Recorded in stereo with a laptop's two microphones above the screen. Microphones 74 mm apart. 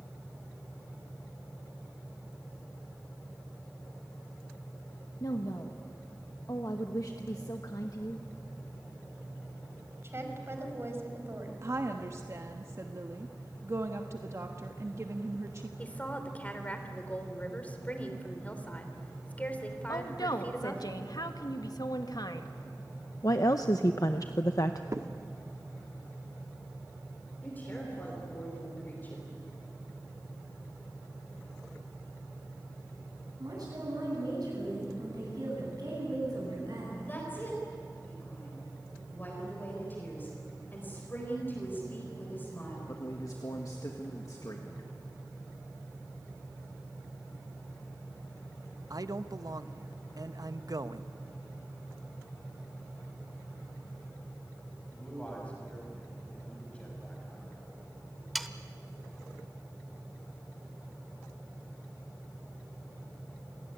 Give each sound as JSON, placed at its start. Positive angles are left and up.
{"t": 5.2, "sound": "a woman speaking", "side_deg": 55, "distance_m": 1.1}
{"t": 10.0, "sound": "a woman speaking", "side_deg": -35, "distance_m": 5.0}
{"t": 11.6, "sound": "a woman speaking", "side_deg": -40, "distance_m": 1.3}
{"t": 15.8, "sound": "a woman speaking", "side_deg": 20, "distance_m": 3.5}
{"t": 19.9, "sound": "a woman speaking", "side_deg": 65, "distance_m": 1.9}
{"t": 23.2, "sound": "a woman speaking", "side_deg": 55, "distance_m": 0.7}
{"t": 24.9, "sound": "a crack", "side_deg": -45, "distance_m": 0.9}
{"t": 27.4, "sound": "a woman speaking", "side_deg": 25, "distance_m": 3.5}
{"t": 33.4, "sound": "a woman speaking", "side_deg": -65, "distance_m": 10.0}
{"t": 37.0, "sound": "a woman speaking", "side_deg": 25, "distance_m": 4.0}
{"t": 42.9, "sound": "a man speaking", "side_deg": 50, "distance_m": 1.7}
{"t": 48.9, "sound": "a man speaking", "side_deg": -60, "distance_m": 0.8}
{"t": 54.9, "sound": "a man speaking", "side_deg": 15, "distance_m": 5.5}
{"t": 58.4, "sound": "sawing", "side_deg": 0, "distance_m": 0.9}